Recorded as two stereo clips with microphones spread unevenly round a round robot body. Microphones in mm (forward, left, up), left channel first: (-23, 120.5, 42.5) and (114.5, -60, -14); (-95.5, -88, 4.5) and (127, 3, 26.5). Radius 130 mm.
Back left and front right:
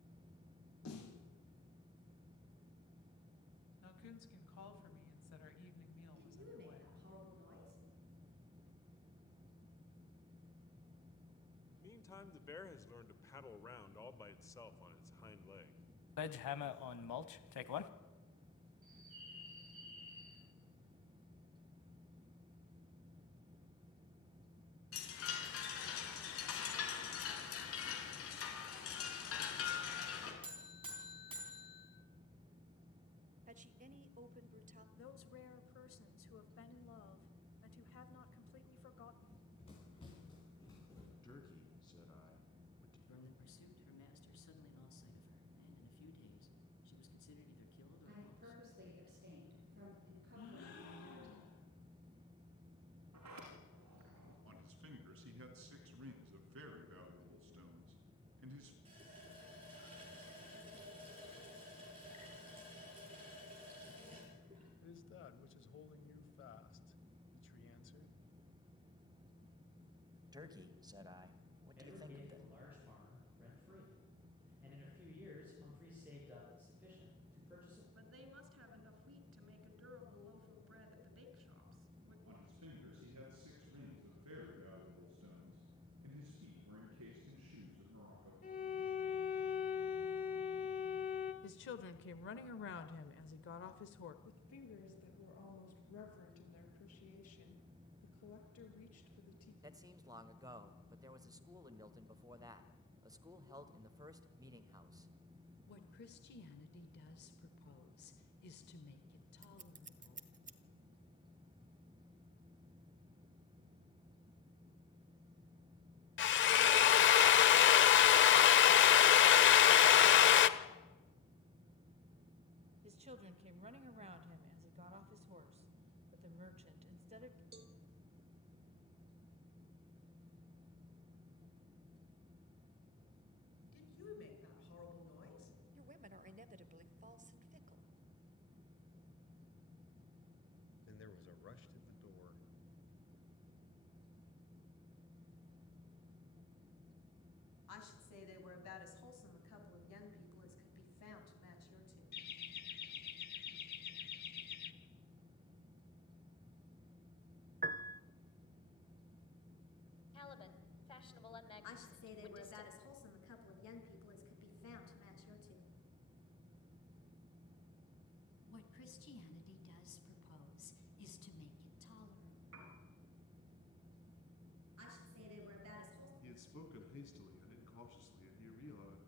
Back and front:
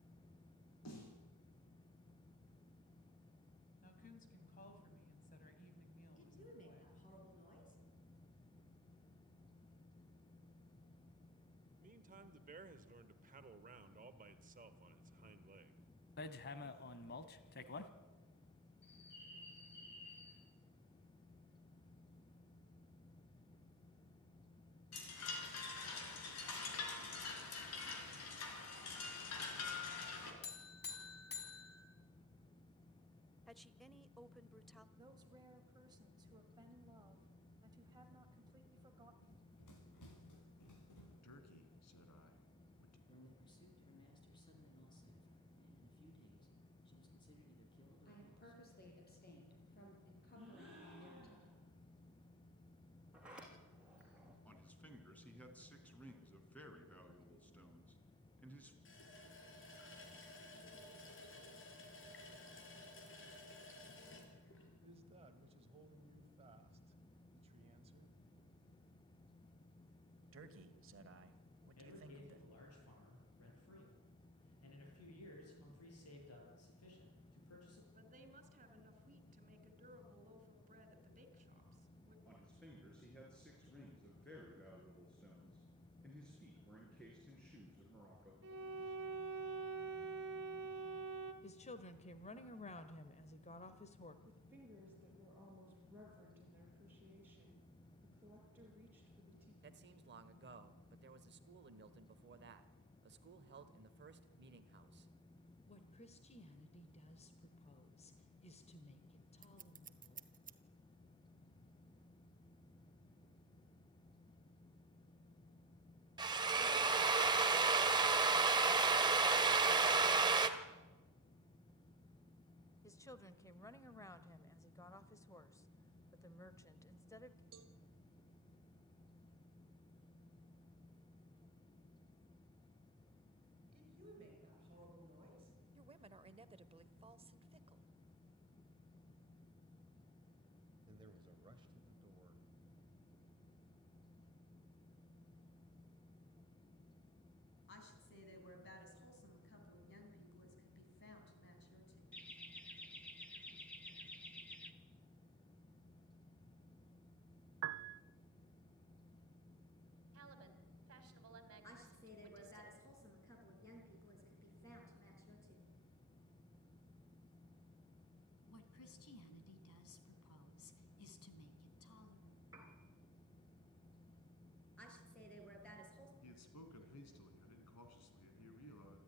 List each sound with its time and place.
0.8 s a snare drum: 170° left, 6 m
3.8 s a woman speaking: 150° left, 2.5 m
6.2 s a woman speaking: 100° right, 5.5 m
11.8 s a man speaking: 35° left, 1.4 m
16.2 s hammering: 150° left, 1.1 m
18.8 s a bird: 110° right, 8 m
24.9 s a chime: 175° left, 4 m
30.4 s a buzzer: 115° right, 3.5 m
33.5 s a woman speaking: 75° right, 1.1 m
35.0 s a woman speaking: 100° left, 2.5 m
39.2 s running footsteps: 165° right, 6.5 m; by 41.1 s 150° right, 8 m
41.2 s a man speaking: 155° right, 3.5 m
43.1 s a man speaking: 130° left, 4.5 m
48.0 s a woman speaking: 105° right, 8.5 m
50.4 s a gasp: 110° left, 9 m
53.1 s a sliding door: 65° right, 6.5 m
54.5 s a man speaking: 75° right, 4 m
58.9 s a running tap: 120° right, 5 m
64.8 s a man speaking: 90° left, 1.9 m
70.3 s a man speaking: 5° left, 2 m
71.8 s a man speaking: 135° right, 9 m
78.0 s a woman speaking: 35° right, 4 m
82.2 s a man speaking: 70° right, 5.5 m
88.4 s a violin: 75° left, 3.5 m
91.4 s a woman speaking: 160° left, 1.1 m
94.2 s a woman speaking: 105° left, 6.5 m
99.6 s a man speaking: 5° right, 1.4 m
105.7 s a woman speaking: 165° left, 1.4 m
109.4 s scissors: 30° right, 1.5 m
116.2 s a drill: 95° left, 1.2 m
122.8 s a woman speaking: 90° right, 1.4 m
127.5 s a cowbell: 5° right, 2.0 m
133.7 s a woman speaking: 95° left, 6.5 m
135.8 s a woman speaking: 40° right, 1.2 m
140.9 s a man speaking: 95° left, 1.8 m
147.7 s a woman speaking: 160° left, 3.5 m
152.1 s laughter: 135° left, 1.6 m
157.6 s a piano: 5° left, 0.7 m
160.1 s a woman speaking: 55° left, 3 m
161.6 s a woman speaking: 125° left, 5 m
168.5 s a woman speaking: 175° left, 3 m
172.5 s a piano: 55° right, 4 m
174.8 s a woman speaking: 70° right, 6 m
176.2 s a man speaking: straight behind, 3 m